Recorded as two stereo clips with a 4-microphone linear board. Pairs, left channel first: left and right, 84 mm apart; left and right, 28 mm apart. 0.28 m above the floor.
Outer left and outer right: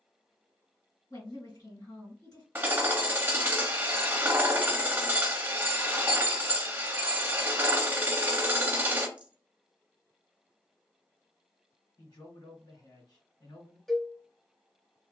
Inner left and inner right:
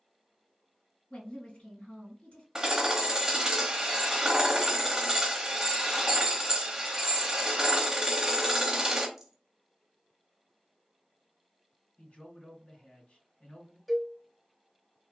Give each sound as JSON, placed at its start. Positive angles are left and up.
{"t": 1.1, "sound": "a woman speaking", "side_deg": 50, "distance_m": 1.8}
{"t": 2.5, "sound": "hammering", "side_deg": -25, "distance_m": 0.7}
{"t": 9.2, "sound": "a rattle", "side_deg": -15, "distance_m": 0.7}
{"t": 12.0, "sound": "a man speaking", "side_deg": 60, "distance_m": 1.6}
{"t": 13.9, "sound": "a cowbell", "side_deg": 5, "distance_m": 0.7}